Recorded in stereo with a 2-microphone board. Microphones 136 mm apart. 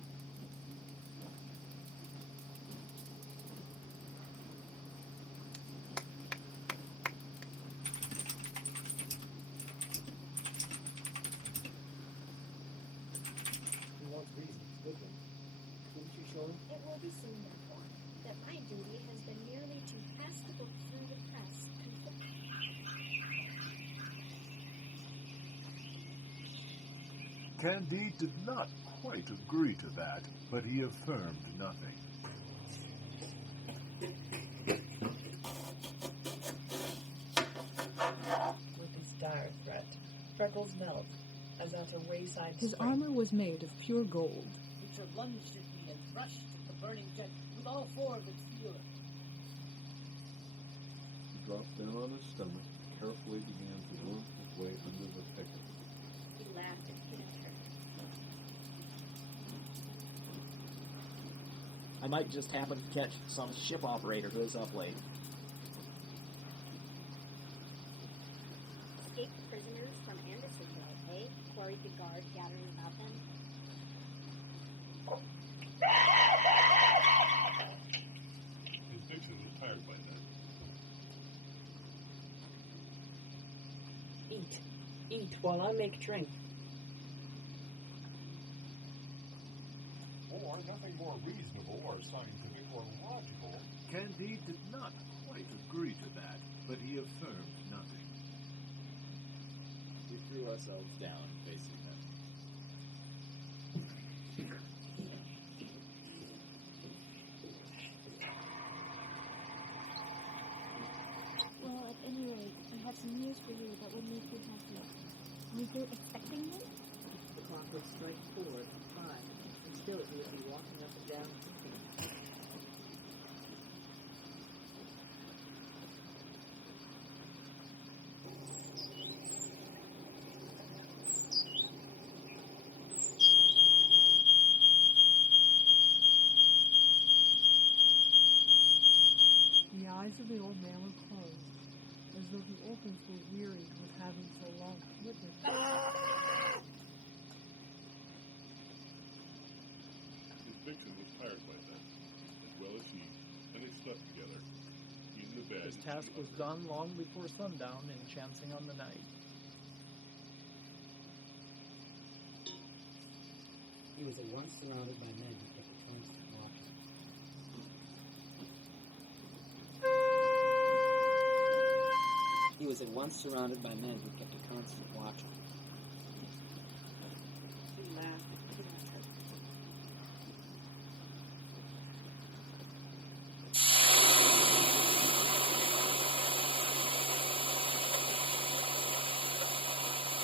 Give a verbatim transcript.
It will be seen, therefore, that my duty has been merely to pass the book through the press. Candide did not quite agree to that, but he affirmed nothing. With this dire threat, Freckles knelt, as at a wayside His spring. Armor was made of pure gold. Victor lunged at me and rushed at the burning jet with all four of its fury. He dropped down on his stomach and carefully began to worm his way under the thicket. He laughed and hit his head. I might just happen to catch some ship operator who is up late. Escaped prisoners from Andersonville, eh? Queried the guard gathering about them. His diction was tired by then. Eat. Eat while I make drink. Or nothing more reasonable or scientific or logical. Candide did not quite agree to that, but he affirmed nothing. We threw ourselves down facing them. Well, at any rate, we have some news for you that would make you happy. Were you expecting them? The clock would strike four and five, and still he would be walking up and down thinking. The eyes of the old man were closed, as though the orphans were wearied with having so long witnessed. His fiction was tired by then, as well as he, and they slept together, in the bed. His task was done long before sundown in chancing on the night. He was at once surrounded by men who kept a constant watch. He was at once surrounded by men who kept a constant watch on him. He laughed and hit his head.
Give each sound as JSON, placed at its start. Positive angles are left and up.
{"t": 5.5, "sound": "a clap", "side_deg": 10, "distance_m": 0.9}
{"t": 7.8, "sound": "typing on a keyboard", "side_deg": -60, "distance_m": 1.8}
{"t": 14.0, "sound": "a man speaking", "side_deg": -70, "distance_m": 2.0}
{"t": 16.7, "sound": "a woman speaking", "side_deg": -70, "distance_m": 2.5}
{"t": 22.2, "sound": "a bird", "side_deg": -60, "distance_m": 3.0}
{"t": 27.6, "sound": "a man speaking", "side_deg": 25, "distance_m": 0.9}
{"t": 32.2, "sound": "running footsteps", "side_deg": -60, "distance_m": 1.6}
{"t": 35.4, "sound": "chopping", "side_deg": 0, "distance_m": 1.1}
{"t": 38.8, "sound": "a woman speaking", "side_deg": -80, "distance_m": 4.5}
{"t": 42.6, "sound": "a woman speaking", "side_deg": 45, "distance_m": 0.5}
{"t": 44.8, "sound": "a man speaking", "side_deg": 40, "distance_m": 1.7}
{"t": 51.3, "sound": "a man speaking", "side_deg": -55, "distance_m": 1.2}
{"t": 56.4, "sound": "a woman speaking", "side_deg": -75, "distance_m": 4.0}
{"t": 62.0, "sound": "a man speaking", "side_deg": 35, "distance_m": 1.0}
{"t": 69.0, "sound": "a woman speaking", "side_deg": 60, "distance_m": 1.3}
{"t": 75.1, "sound": "a scream", "side_deg": -70, "distance_m": 4.0}
{"t": 78.9, "sound": "a man speaking", "side_deg": -85, "distance_m": 3.5}
{"t": 80.6, "sound": "a cupboard door", "side_deg": -60, "distance_m": 2.5}
{"t": 84.3, "sound": "a woman speaking", "side_deg": -70, "distance_m": 3.0}
{"t": 90.3, "sound": "a man speaking", "side_deg": -85, "distance_m": 3.0}
{"t": 93.9, "sound": "a man speaking", "side_deg": 15, "distance_m": 1.1}
{"t": 100.1, "sound": "a man speaking", "side_deg": -60, "distance_m": 1.1}
{"t": 103.8, "sound": "footsteps", "side_deg": 30, "distance_m": 0.9}
{"t": 108.3, "sound": "a doorbell", "side_deg": -70, "distance_m": 4.0}
{"t": 111.6, "sound": "a woman speaking", "side_deg": 45, "distance_m": 0.8}
{"t": 115.5, "sound": "a woman speaking", "side_deg": 10, "distance_m": 0.9}
{"t": 117.4, "sound": "a man speaking", "side_deg": -60, "distance_m": 1.5}
{"t": 122.0, "sound": "a gunshot", "side_deg": -85, "distance_m": 3.5}
{"t": 128.2, "sound": "a bird", "side_deg": -80, "distance_m": 4.0}
{"t": 133.2, "sound": "a fire alarm", "side_deg": -50, "distance_m": 2.0}
{"t": 139.7, "sound": "a woman speaking", "side_deg": -15, "distance_m": 0.7}
{"t": 145.4, "sound": "a scream", "side_deg": -75, "distance_m": 3.5}
{"t": 150.5, "sound": "a man speaking", "side_deg": -60, "distance_m": 0.9}
{"t": 155.6, "sound": "a man speaking", "side_deg": -5, "distance_m": 0.7}
{"t": 162.5, "sound": "a cowbell", "side_deg": 10, "distance_m": 0.8}
{"t": 164.0, "sound": "a man speaking", "side_deg": -80, "distance_m": 3.5}
{"t": 169.8, "sound": "a flute", "side_deg": 0, "distance_m": 1.1}
{"t": 172.6, "sound": "a man speaking", "side_deg": -50, "distance_m": 1.1}
{"t": 177.8, "sound": "a woman speaking", "side_deg": -70, "distance_m": 3.0}
{"t": 183.5, "sound": "frying", "side_deg": -40, "distance_m": 0.5}